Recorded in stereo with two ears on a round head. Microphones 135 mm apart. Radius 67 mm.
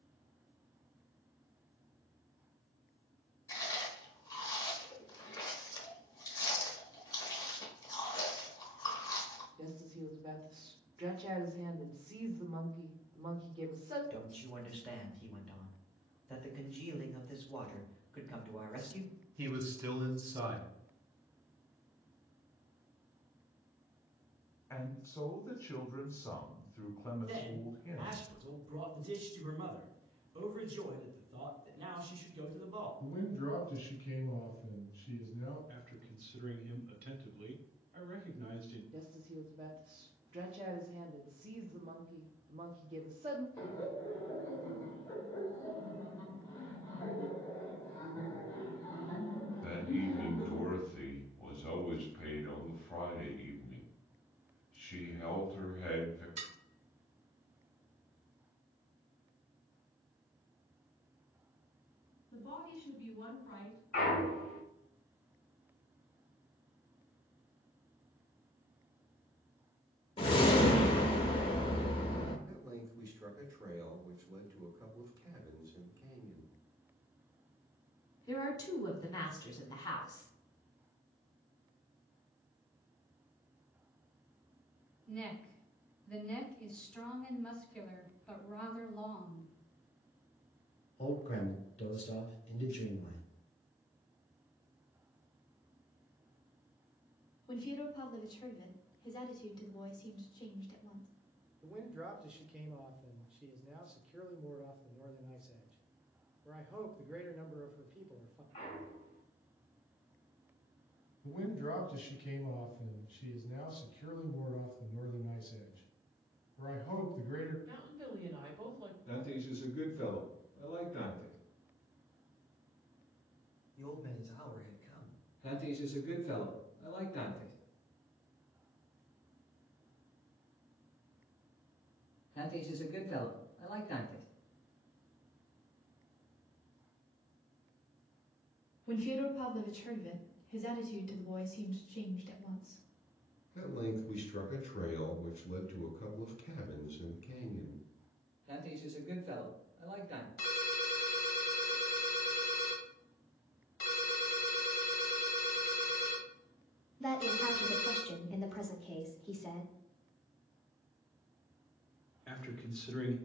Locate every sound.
3.5 s chewing: 25° left (ahead or behind), 1.0 m
9.6 s a woman speaking: 30° right (ahead or behind), 1.2 m
14.1 s a man speaking: 5° left (ahead or behind), 1.5 m
19.4 s a man speaking: 15° right (ahead or behind), 1.1 m
24.7 s a man speaking: 20° left (ahead or behind), 0.8 m
27.3 s a man speaking: 35° right (ahead or behind), 1.5 m
33.0 s a man speaking: 30° left (ahead or behind), 2 m
35.7 s a man speaking: 65° right (ahead or behind), 1.5 m
38.9 s a woman speaking: 35° right (ahead or behind), 1.0 m
43.6 s laughter: 25° left (ahead or behind), 1.8 m
49.6 s a man speaking: 15° left (ahead or behind), 1.6 m
56.4 s dishes clattering: 45° right (ahead or behind), 0.8 m
62.3 s a woman speaking: 30° left (ahead or behind), 2 m
63.9 s a clunk: 65° left (ahead or behind), 1.9 m
70.2 s a whoosh: 35° left (ahead or behind), 0.8 m
72.5 s a man speaking: 25° right (ahead or behind), 1.3 m
78.3 s a woman speaking: 25° left (ahead or behind), 0.9 m
85.1 s a woman speaking: 5° left (ahead or behind), 1.0 m
91.0 s a man speaking: 45° left (ahead or behind), 2 m
97.5 s a woman speaking: 30° left (ahead or behind), 1.0 m
101.6 s a man speaking: 5° right (ahead or behind), 0.8 m
108.5 s a clunk: 45° left (ahead or behind), 1.7 m
111.2 s a man speaking: 35° left (ahead or behind), 2 m
117.7 s a woman speaking: 30° right (ahead or behind), 1.5 m
119.1 s a man speaking: 45° left (ahead or behind), 2.5 m
123.8 s a man speaking: 25° left (ahead or behind), 1.7 m
125.4 s a man speaking: 45° left (ahead or behind), 2 m
132.3 s a man speaking: 40° left (ahead or behind), 1.8 m
138.9 s a woman speaking: 55° left (ahead or behind), 2.5 m
143.6 s a man speaking: 50° left (ahead or behind), 1.2 m
148.5 s a man speaking: 45° right (ahead or behind), 1.3 m
150.4 s a ringtone: 65° left (ahead or behind), 1.8 m
157.0 s a woman speaking: 5° left (ahead or behind), 1.1 m
162.3 s a man speaking: 5° left (ahead or behind), 0.7 m